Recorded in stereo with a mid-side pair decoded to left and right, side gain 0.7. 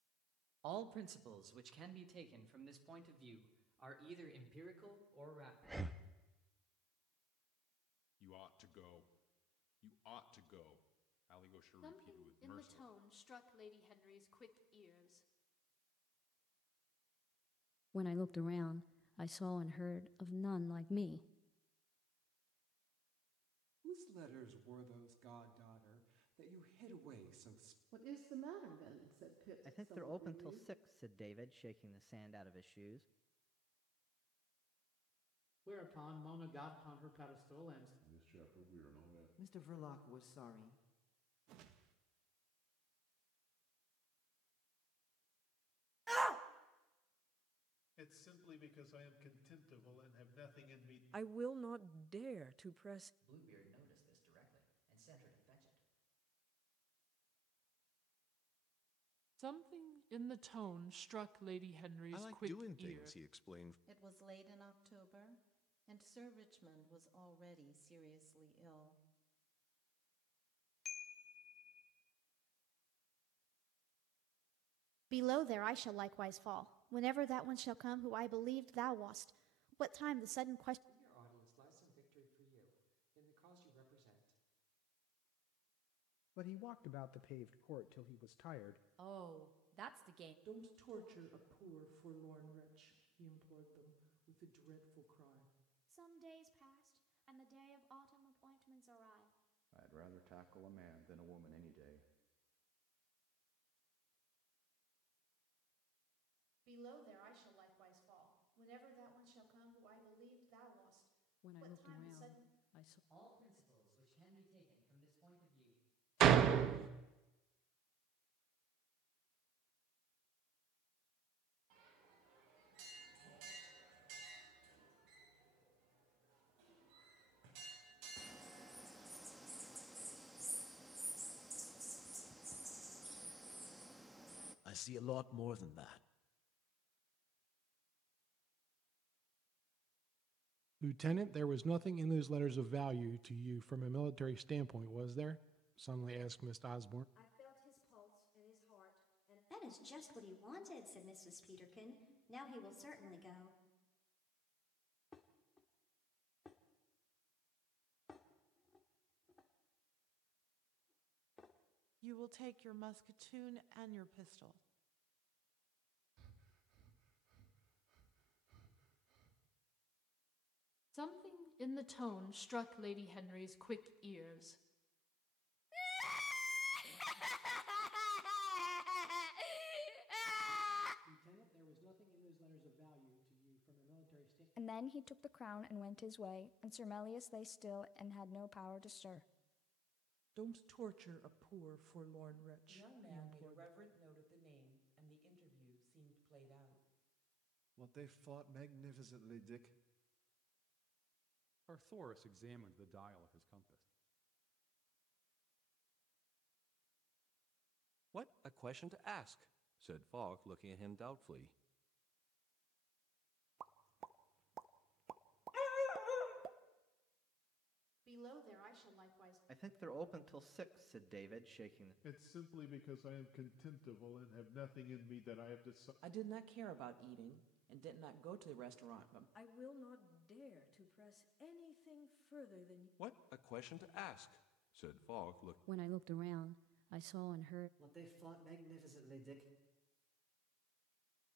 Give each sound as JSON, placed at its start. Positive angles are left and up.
{"t": 0.6, "sound": "a man speaking", "azimuth_deg": -65, "distance_m": 1.7}
{"t": 5.6, "sound": "breathing", "azimuth_deg": -5, "distance_m": 1.4}
{"t": 8.2, "sound": "a man speaking", "azimuth_deg": 55, "distance_m": 1.8}
{"t": 11.8, "sound": "a woman speaking", "azimuth_deg": 30, "distance_m": 3.0}
{"t": 17.9, "sound": "a woman speaking", "azimuth_deg": 15, "distance_m": 0.9}
{"t": 23.8, "sound": "a woman speaking", "azimuth_deg": -55, "distance_m": 3.0}
{"t": 27.9, "sound": "a woman speaking", "azimuth_deg": -60, "distance_m": 2.5}
{"t": 29.6, "sound": "a man speaking", "azimuth_deg": -5, "distance_m": 0.6}
{"t": 35.7, "sound": "a man speaking", "azimuth_deg": 0, "distance_m": 3.0}
{"t": 38.0, "sound": "a man speaking", "azimuth_deg": -35, "distance_m": 3.0}
{"t": 39.4, "sound": "a man speaking", "azimuth_deg": 45, "distance_m": 1.8}
{"t": 41.5, "sound": "a whoosh", "azimuth_deg": -55, "distance_m": 1.8}
{"t": 46.1, "sound": "a shout", "azimuth_deg": -10, "distance_m": 1.7}
{"t": 48.0, "sound": "a man speaking", "azimuth_deg": 35, "distance_m": 5.5}
{"t": 51.1, "sound": "a woman speaking", "azimuth_deg": -20, "distance_m": 0.6}
{"t": 53.2, "sound": "a man speaking", "azimuth_deg": -60, "distance_m": 7.0}
{"t": 59.4, "sound": "a woman speaking", "azimuth_deg": -35, "distance_m": 0.9}
{"t": 62.1, "sound": "a man speaking", "azimuth_deg": 15, "distance_m": 0.9}
{"t": 63.9, "sound": "a woman speaking", "azimuth_deg": -20, "distance_m": 2.5}
{"t": 70.8, "sound": "a chime", "azimuth_deg": 35, "distance_m": 1.4}
{"t": 75.1, "sound": "a woman speaking", "azimuth_deg": -60, "distance_m": 0.7}
{"t": 80.9, "sound": "a man speaking", "azimuth_deg": -70, "distance_m": 4.0}
{"t": 86.4, "sound": "a man speaking", "azimuth_deg": 65, "distance_m": 0.7}
{"t": 89.0, "sound": "a woman speaking", "azimuth_deg": -40, "distance_m": 1.9}
{"t": 90.5, "sound": "a woman speaking", "azimuth_deg": -50, "distance_m": 3.0}
{"t": 95.9, "sound": "a woman speaking", "azimuth_deg": -25, "distance_m": 3.0}
{"t": 99.7, "sound": "a man speaking", "azimuth_deg": -55, "distance_m": 1.8}
{"t": 106.7, "sound": "a woman speaking", "azimuth_deg": -60, "distance_m": 6.0}
{"t": 111.4, "sound": "a woman speaking", "azimuth_deg": 60, "distance_m": 1.8}
{"t": 113.1, "sound": "a man speaking", "azimuth_deg": -20, "distance_m": 7.5}
{"t": 116.2, "sound": "a door slam", "azimuth_deg": -45, "distance_m": 1.5}
{"t": 121.7, "sound": "a bell", "azimuth_deg": -70, "distance_m": 10.0}
{"t": 128.2, "sound": "a bird", "azimuth_deg": -5, "distance_m": 1.5}
{"t": 134.7, "sound": "a man speaking", "azimuth_deg": 50, "distance_m": 0.9}
{"t": 140.8, "sound": "a man speaking", "azimuth_deg": -25, "distance_m": 0.7}
{"t": 147.2, "sound": "a woman speaking", "azimuth_deg": 40, "distance_m": 4.5}
{"t": 149.5, "sound": "a woman speaking", "azimuth_deg": 15, "distance_m": 4.5}
{"t": 155.1, "sound": "dishes clattering", "azimuth_deg": 15, "distance_m": 2.5}
{"t": 162.0, "sound": "a woman speaking", "azimuth_deg": -65, "distance_m": 0.7}
{"t": 166.2, "sound": "breathing", "azimuth_deg": -55, "distance_m": 3.0}
{"t": 170.9, "sound": "a woman speaking", "azimuth_deg": 15, "distance_m": 2.5}
{"t": 175.7, "sound": "crying", "azimuth_deg": 15, "distance_m": 1.2}
{"t": 181.1, "sound": "a man speaking", "azimuth_deg": 0, "distance_m": 3.0}
{"t": 184.6, "sound": "a woman speaking", "azimuth_deg": 30, "distance_m": 0.9}
{"t": 190.4, "sound": "a woman speaking", "azimuth_deg": -45, "distance_m": 1.9}
{"t": 192.7, "sound": "a woman speaking", "azimuth_deg": -30, "distance_m": 5.5}
{"t": 197.8, "sound": "a man speaking", "azimuth_deg": -35, "distance_m": 1.6}
{"t": 201.7, "sound": "a man speaking", "azimuth_deg": -25, "distance_m": 1.0}
{"t": 208.1, "sound": "a man speaking", "azimuth_deg": -25, "distance_m": 0.6}
{"t": 213.6, "sound": "a pop", "azimuth_deg": -40, "distance_m": 0.8}
{"t": 215.5, "sound": "a dog barking", "azimuth_deg": 25, "distance_m": 3.5}
{"t": 218.1, "sound": "a woman speaking", "azimuth_deg": -35, "distance_m": 4.5}
{"t": 219.5, "sound": "a man speaking", "azimuth_deg": -20, "distance_m": 1.8}
{"t": 222.0, "sound": "a man speaking", "azimuth_deg": 45, "distance_m": 1.3}
{"t": 226.0, "sound": "a woman speaking", "azimuth_deg": -60, "distance_m": 2.0}
{"t": 229.3, "sound": "a woman speaking", "azimuth_deg": 25, "distance_m": 3.0}
{"t": 233.0, "sound": "a man speaking", "azimuth_deg": 65, "distance_m": 1.4}
{"t": 235.7, "sound": "a woman speaking", "azimuth_deg": -70, "distance_m": 0.7}
{"t": 237.8, "sound": "a man speaking", "azimuth_deg": -20, "distance_m": 4.0}